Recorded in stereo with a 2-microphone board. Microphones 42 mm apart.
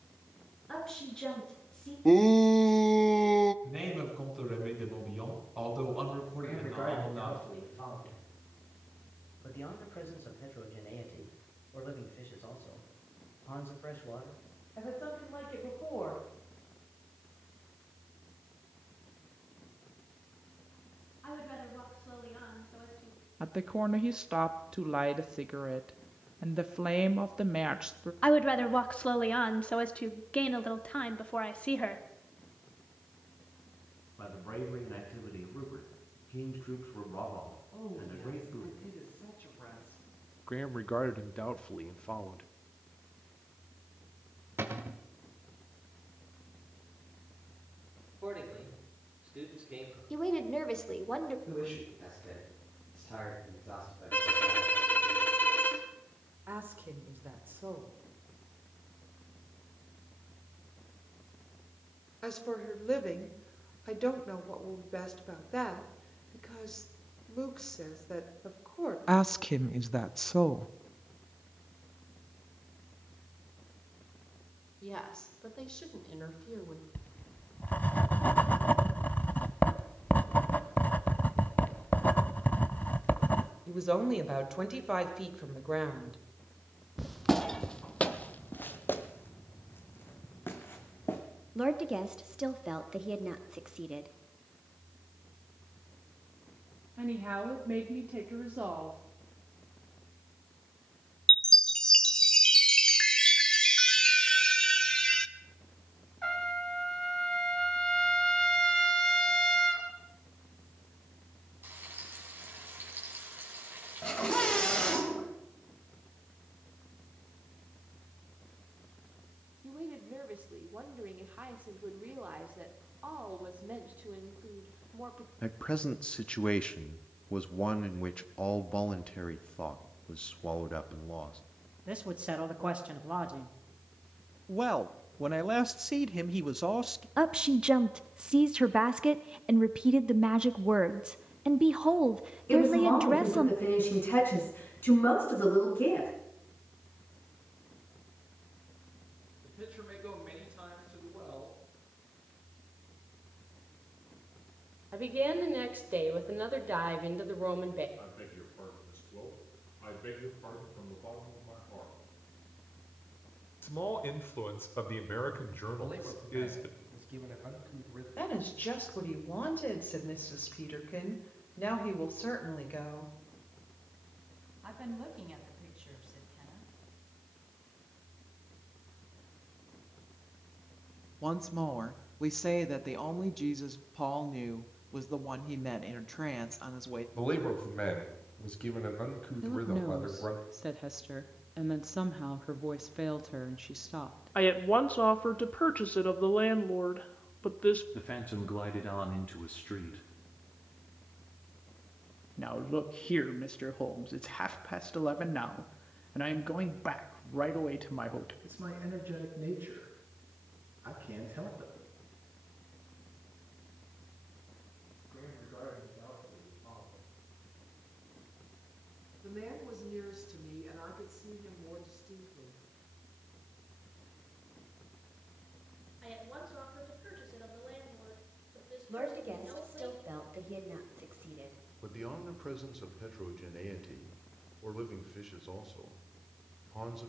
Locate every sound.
0.7 s a woman speaking: 10° left (ahead or behind), 7.5 m; by 1.9 s 20° left (ahead or behind), 8.5 m
2.0 s a shout: 5° left (ahead or behind), 0.5 m
3.6 s a man speaking: 5° right (ahead or behind), 5.5 m
6.4 s a man speaking: 40° left (ahead or behind), 8.5 m
9.4 s a man speaking: 65° left (ahead or behind), 4 m
14.8 s a woman speaking: 70° left (ahead or behind), 3.5 m
21.2 s a woman speaking: 35° left (ahead or behind), 5 m
23.4 s a woman speaking: 20° right (ahead or behind), 0.7 m
28.2 s a woman speaking: 30° left (ahead or behind), 1.2 m
34.2 s a man speaking: 85° left, 5.5 m
37.7 s a woman speaking: 55° left (ahead or behind), 6.5 m
40.5 s a man speaking: 25° left (ahead or behind), 0.8 m
44.6 s a cupboard door: 70° right (ahead or behind), 1.4 m
48.2 s a man speaking: 30° right (ahead or behind), 8 m
50.1 s a woman speaking: 15° left (ahead or behind), 1.9 m
51.5 s a man speaking: 15° left (ahead or behind), 10 m
54.1 s a violin: 50° left (ahead or behind), 1.2 m
56.5 s a woman speaking: 55° right (ahead or behind), 2.5 m
62.2 s a woman speaking: 10° left (ahead or behind), 2 m
69.1 s a woman speaking: 5° left (ahead or behind), 0.6 m
74.8 s a woman speaking: 20° left (ahead or behind), 2.5 m
77.0 s writing: 45° left (ahead or behind), 0.6 m
83.7 s a woman speaking: 15° right (ahead or behind), 2 m
87.0 s footsteps: centre (ahead or behind), 0.9 m; by 91.2 s 60° left (ahead or behind), 2 m
91.5 s a woman speaking: 20° right (ahead or behind), 1.0 m
97.0 s a woman speaking: 45° right (ahead or behind), 1.7 m
101.3 s a chime: 15° left (ahead or behind), 0.5 m
106.2 s a trumpet: 20° left (ahead or behind), 1.9 m
111.6 s frying: 65° right (ahead or behind), 4 m
114.0 s a scream: 25° left (ahead or behind), 3.5 m
119.6 s a woman speaking: 40° right (ahead or behind), 1.7 m
125.4 s a man speaking: 25° left (ahead or behind), 0.9 m
131.9 s a man speaking: 30° right (ahead or behind), 1.4 m
134.5 s a man speaking: 10° right (ahead or behind), 0.6 m
137.2 s a woman speaking: 25° right (ahead or behind), 0.6 m
142.5 s a woman speaking: 60° left (ahead or behind), 6.5 m
149.4 s a man speaking: 25° right (ahead or behind), 6 m
154.9 s a woman speaking: 45° right (ahead or behind), 1.9 m
158.0 s a man speaking: 80° left, 8.5 m
163.6 s a man speaking: 60° left (ahead or behind), 1.8 m
165.8 s a man speaking: 40° right (ahead or behind), 4.5 m
168.2 s a woman speaking: 45° left (ahead or behind), 3 m
174.6 s a woman speaking: 25° right (ahead or behind), 4 m
181.2 s a woman speaking: 5° left (ahead or behind), 1.0 m
187.2 s a man speaking: 30° left (ahead or behind), 3 m
189.4 s a woman speaking: 10° right (ahead or behind), 0.8 m
194.3 s a woman speaking: 35° left (ahead or behind), 1.1 m
197.9 s a man speaking: 40° left (ahead or behind), 1.5 m
202.4 s a man speaking: 20° left (ahead or behind), 1.0 m
208.4 s a man speaking: 65° right (ahead or behind), 5 m
215.1 s a man speaking: 80° left, 8 m
219.2 s a woman speaking: 10° right (ahead or behind), 6 m
226.0 s a woman speaking: 5° right (ahead or behind), 9.5 m
228.9 s a woman speaking: 60° right (ahead or behind), 3 m
231.8 s a man speaking: 10° right (ahead or behind), 2.5 m